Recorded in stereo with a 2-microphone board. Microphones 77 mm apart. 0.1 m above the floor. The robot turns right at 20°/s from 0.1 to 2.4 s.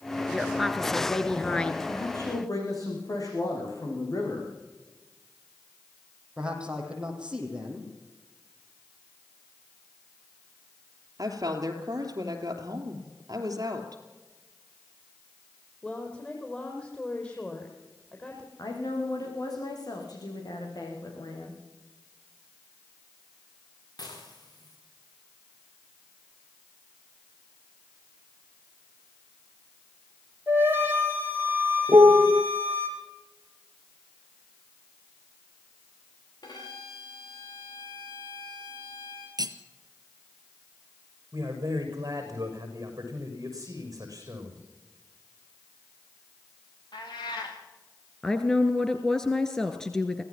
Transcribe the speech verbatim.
Your office is way behind. She'll bring us some fresh water from the river. Perhaps I could not see then. I found their cards when I got home. I was out. Well, to make a long story short, I got to... I've known what it was myself to do without a banquet lamb. We are very glad to have had the opportunity of seeing such stones. I've known what it was myself to do with it.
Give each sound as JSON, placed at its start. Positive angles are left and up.
{"t": 0.3, "sound": "a woman speaking", "side_deg": -5, "distance_m": 1.6}
{"t": 1.9, "sound": "a man speaking", "side_deg": 60, "distance_m": 8.5}
{"t": 6.4, "sound": "a man speaking", "side_deg": -10, "distance_m": 5.0}
{"t": 11.2, "sound": "a woman speaking", "side_deg": -50, "distance_m": 3.0}
{"t": 15.8, "sound": "a woman speaking", "side_deg": 15, "distance_m": 4.0}
{"t": 18.6, "sound": "a woman speaking", "side_deg": 55, "distance_m": 7.5}
{"t": 24.0, "sound": "dishes clattering", "side_deg": 60, "distance_m": 8.0}
{"t": 30.5, "sound": "a flute", "side_deg": -30, "distance_m": 3.5}
{"t": 31.9, "sound": "a piano", "side_deg": -50, "distance_m": 1.4}
{"t": 36.4, "sound": "a violin", "side_deg": 65, "distance_m": 7.0}
{"t": 39.4, "sound": "cutlery clinking", "side_deg": -55, "distance_m": 1.6}
{"t": 41.3, "sound": "a man speaking", "side_deg": -45, "distance_m": 7.0}
{"t": 46.9, "sound": "a cat meowing", "side_deg": 70, "distance_m": 5.0}
{"t": 48.2, "sound": "a woman speaking", "side_deg": 10, "distance_m": 1.3}